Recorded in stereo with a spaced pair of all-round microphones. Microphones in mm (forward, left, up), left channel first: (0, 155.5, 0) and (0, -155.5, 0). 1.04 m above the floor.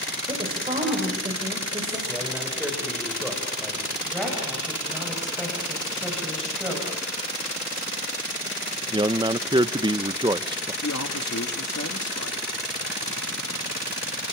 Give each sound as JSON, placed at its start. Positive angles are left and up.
{"t": 0.3, "sound": "a woman speaking", "side_deg": -20, "distance_m": 5.0}
{"t": 2.1, "sound": "a man speaking", "side_deg": 0, "distance_m": 5.0}
{"t": 4.0, "sound": "a woman speaking", "side_deg": 0, "distance_m": 7.0}
{"t": 8.9, "sound": "a man speaking", "side_deg": -15, "distance_m": 0.6}
{"t": 10.8, "sound": "a man speaking", "side_deg": 60, "distance_m": 1.9}